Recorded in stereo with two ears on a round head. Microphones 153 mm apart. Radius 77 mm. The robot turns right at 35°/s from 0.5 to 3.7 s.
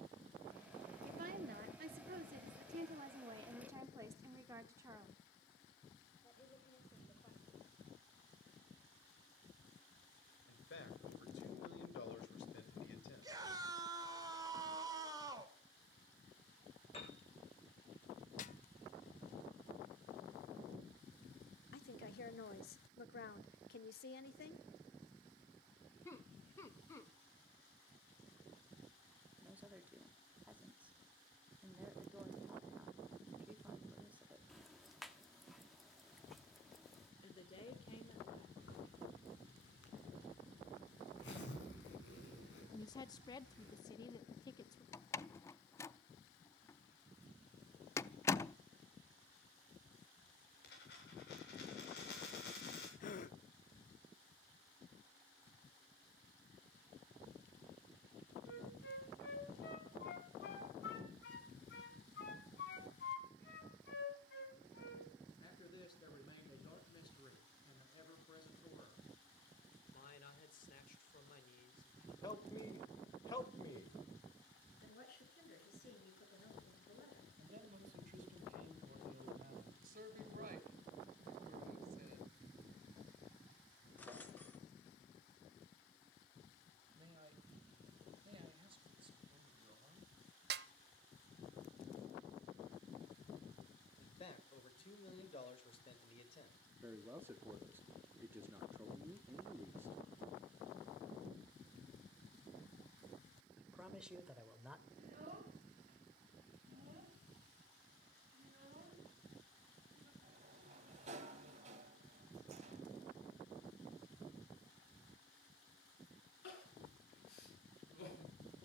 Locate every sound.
1.0 s a woman speaking: 115° right, 1.6 m; by 5.2 s 20° right, 1.6 m
6.2 s a woman speaking: 20° left (ahead or behind), 2.5 m
10.5 s a man speaking: 70° left (ahead or behind), 3.5 m
13.2 s a scream: 25° right (ahead or behind), 2.5 m
16.9 s a piano: 35° left (ahead or behind), 8.5 m
18.4 s a snare drum: 45° left (ahead or behind), 0.9 m
21.7 s a woman speaking: 60° left (ahead or behind), 1.1 m
26.1 s laughter: 15° left (ahead or behind), 1.7 m
29.4 s a woman speaking: 10° right (ahead or behind), 1.4 m
34.5 s ticking: centre (ahead or behind), 1.5 m
37.2 s a woman speaking: 30° left (ahead or behind), 1.7 m
38.6 s a zipper: 75° left (ahead or behind), 7 m
42.7 s a woman speaking: 25° left (ahead or behind), 0.6 m
44.9 s a door slam: 15° left (ahead or behind), 0.5 m
50.6 s a dropped coin: 65° left (ahead or behind), 9.5 m
53.0 s a gasp: 50° left (ahead or behind), 0.7 m
58.5 s a flute: 70° left (ahead or behind), 4.5 m
65.4 s a man speaking: 25° left (ahead or behind), 5.5 m
69.9 s a man speaking: 50° left (ahead or behind), 2.5 m
72.2 s a man speaking: 20° left (ahead or behind), 3 m
74.8 s a woman speaking: 60° left (ahead or behind), 9 m
77.4 s a man speaking: 45° right (ahead or behind), 4.5 m
79.8 s a woman speaking: 50° right (ahead or behind), 4 m
84.0 s a drawer: 10° left (ahead or behind), 3 m
87.0 s a man speaking: 30° right (ahead or behind), 4 m
90.5 s a snare drum: 65° right (ahead or behind), 1.0 m
94.0 s a man speaking: 35° left (ahead or behind), 3 m
96.8 s a man speaking: 15° right (ahead or behind), 0.9 m
103.6 s a man speaking: 5° right (ahead or behind), 2 m
105.0 s a child speaking: 45° right (ahead or behind), 3.5 m
110.2 s a sliding door: 40° right (ahead or behind), 2 m
116.4 s crying: 65° left (ahead or behind), 8 m